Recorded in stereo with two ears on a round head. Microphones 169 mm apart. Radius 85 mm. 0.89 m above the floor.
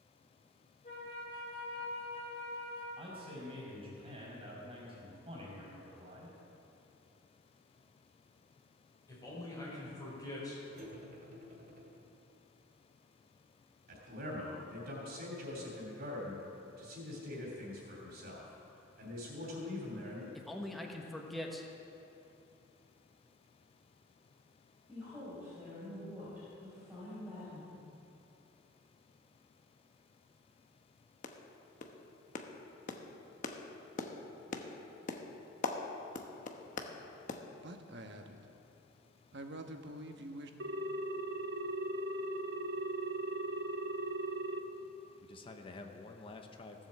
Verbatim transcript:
I'd say maybe Japan about nineteen twenty after July. If only I can forget. At Palermo, they dumped Saint Joseph in the garden to see the state of things for himself, and they swore to leave him there. If only I can forget. Behold there in the wood a fine lamb. But, I added, I rather believe you wish... We decided to have one last try for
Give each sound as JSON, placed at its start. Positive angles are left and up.
{"t": 0.8, "sound": "a flute", "side_deg": 40, "distance_m": 2.0}
{"t": 3.0, "sound": "a man speaking", "side_deg": -30, "distance_m": 5.5}
{"t": 9.1, "sound": "a man speaking", "side_deg": 20, "distance_m": 5.0}
{"t": 10.7, "sound": "cutlery clinking", "side_deg": -50, "distance_m": 2.0}
{"t": 13.9, "sound": "a man speaking", "side_deg": -55, "distance_m": 3.0}
{"t": 20.4, "sound": "a man speaking", "side_deg": 0, "distance_m": 1.1}
{"t": 24.9, "sound": "a woman speaking", "side_deg": -10, "distance_m": 4.0}
{"t": 31.2, "sound": "a clap", "side_deg": 45, "distance_m": 1.0}
{"t": 37.6, "sound": "a man speaking", "side_deg": -60, "distance_m": 1.0}
{"t": 40.6, "sound": "a ringtone", "side_deg": -60, "distance_m": 0.8}
{"t": 45.2, "sound": "a man speaking", "side_deg": 25, "distance_m": 0.9}